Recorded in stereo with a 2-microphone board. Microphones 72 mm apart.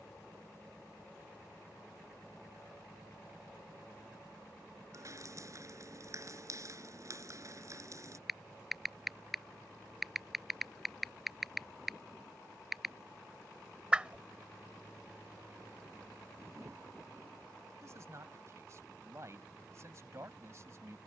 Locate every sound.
4.9 s dripping: 45° right (ahead or behind)
8.3 s typing on a keyboard: 5° right (ahead or behind)
13.9 s a whoosh: 15° right (ahead or behind)
16.4 s a camera shutter: 50° right (ahead or behind)
17.8 s a man speaking: 45° right (ahead or behind)